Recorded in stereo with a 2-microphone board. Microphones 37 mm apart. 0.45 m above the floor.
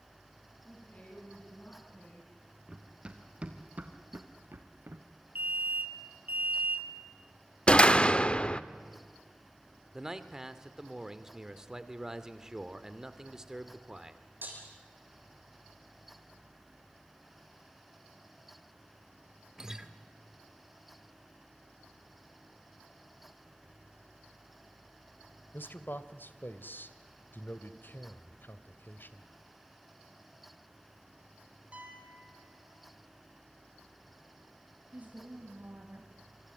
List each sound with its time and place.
0.7 s a woman speaking: 30° left (ahead or behind), 6.5 m
2.7 s running footsteps: 25° right (ahead or behind), 3.5 m; by 5.0 s 75° right (ahead or behind), 2.5 m
5.3 s an alarm: 50° right (ahead or behind), 2.5 m
7.7 s a door slam: 30° left (ahead or behind), 0.6 m
9.9 s a man speaking: 15° right (ahead or behind), 1.4 m
14.4 s breaking glass: 55° right (ahead or behind), 6.5 m
19.6 s a guitar: 10° right (ahead or behind), 1.2 m
25.5 s a man speaking: 65° left (ahead or behind), 1.6 m
31.7 s a piano: 40° right (ahead or behind), 4 m
34.9 s a woman speaking: 40° right (ahead or behind), 3 m